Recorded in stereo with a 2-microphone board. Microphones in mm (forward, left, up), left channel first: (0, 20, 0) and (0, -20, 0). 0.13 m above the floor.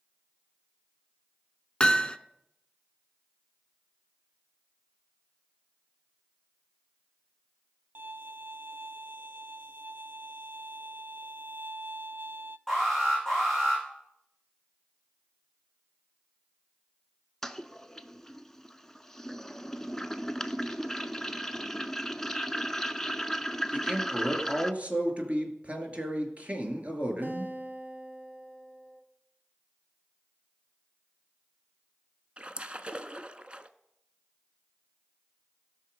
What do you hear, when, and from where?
1.8 s hammering: 25° left (ahead or behind), 0.6 m
8.0 s a violin: 60° right (ahead or behind), 0.6 m
12.7 s an alarm: 10° left (ahead or behind), 7.5 m
17.4 s a toilet flushing: 10° left (ahead or behind), 0.5 m
23.7 s a man speaking: 35° right (ahead or behind), 2.5 m
27.2 s a guitar: 45° right (ahead or behind), 1.1 m
32.4 s a splash: 30° right (ahead or behind), 0.5 m